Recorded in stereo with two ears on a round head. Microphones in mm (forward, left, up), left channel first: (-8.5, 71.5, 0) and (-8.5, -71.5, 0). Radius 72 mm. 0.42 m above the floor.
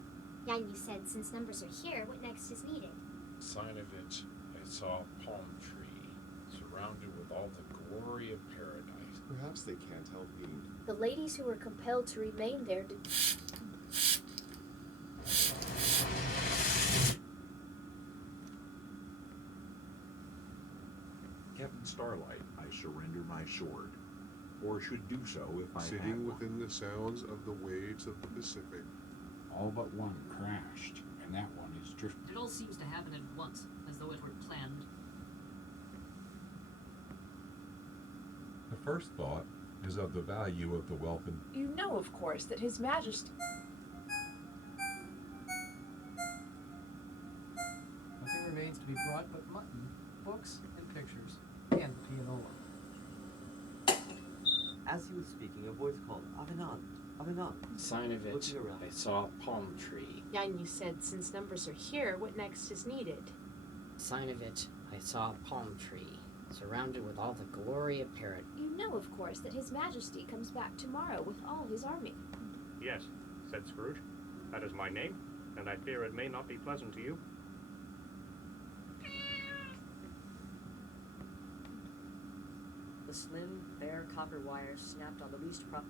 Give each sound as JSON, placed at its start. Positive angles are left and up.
{"t": 0.5, "sound": "a woman speaking", "side_deg": -10, "distance_m": 1.2}
{"t": 3.4, "sound": "a man speaking", "side_deg": 40, "distance_m": 1.4}
{"t": 9.3, "sound": "a man speaking", "side_deg": -30, "distance_m": 1.6}
{"t": 10.9, "sound": "a woman speaking", "side_deg": 5, "distance_m": 1.3}
{"t": 13.0, "sound": "a hiss", "side_deg": -40, "distance_m": 1.3}
{"t": 15.2, "sound": "an explosion", "side_deg": 55, "distance_m": 2.5}
{"t": 21.6, "sound": "a man speaking", "side_deg": 20, "distance_m": 1.0}
{"t": 25.8, "sound": "a man speaking", "side_deg": -5, "distance_m": 0.9}
{"t": 29.5, "sound": "a man speaking", "side_deg": 50, "distance_m": 2.5}
{"t": 32.2, "sound": "a man speaking", "side_deg": 25, "distance_m": 3.0}
{"t": 38.7, "sound": "a man speaking", "side_deg": -5, "distance_m": 1.6}
{"t": 41.5, "sound": "a woman speaking", "side_deg": 10, "distance_m": 1.7}
{"t": 43.4, "sound": "a ringtone", "side_deg": 0, "distance_m": 1.4}
{"t": 48.2, "sound": "a man speaking", "side_deg": 25, "distance_m": 3.0}
{"t": 51.7, "sound": "a crack", "side_deg": 30, "distance_m": 1.9}
{"t": 54.9, "sound": "a man speaking", "side_deg": -20, "distance_m": 1.4}
{"t": 57.8, "sound": "a man speaking", "side_deg": 35, "distance_m": 1.0}
{"t": 60.3, "sound": "a woman speaking", "side_deg": -5, "distance_m": 1.1}
{"t": 64.0, "sound": "a man speaking", "side_deg": -30, "distance_m": 0.8}
{"t": 68.6, "sound": "a woman speaking", "side_deg": 35, "distance_m": 0.8}
{"t": 72.8, "sound": "a man speaking", "side_deg": -10, "distance_m": 0.9}
{"t": 79.0, "sound": "a cat meowing", "side_deg": 5, "distance_m": 1.4}
{"t": 83.1, "sound": "a man speaking", "side_deg": 15, "distance_m": 1.3}